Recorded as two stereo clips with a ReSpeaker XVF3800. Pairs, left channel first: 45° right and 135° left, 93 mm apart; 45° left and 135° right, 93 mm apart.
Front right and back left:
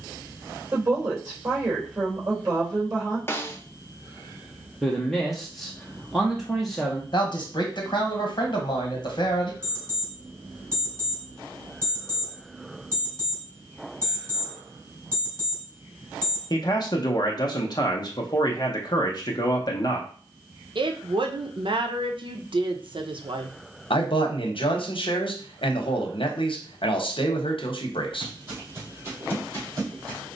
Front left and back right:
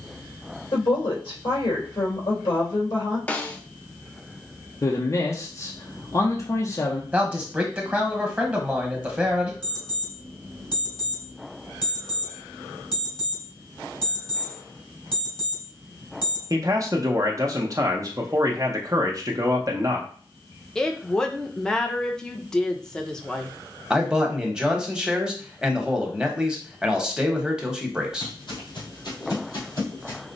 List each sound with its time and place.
0.7 s a woman speaking: 80° left, 3 m
3.3 s a snare drum: 15° right, 0.6 m
4.8 s a man speaking: 40° left, 0.7 m
7.1 s a man speaking: 65° right, 1.2 m
9.6 s an alarm clock: 80° left, 2 m
16.5 s a man speaking: 85° right, 0.6 m
20.8 s a woman speaking: 130° left, 0.7 m
23.9 s a man speaking: 55° right, 1.0 m
28.2 s footsteps: 65° left, 2.5 m; by 30.2 s 95° left, 2.5 m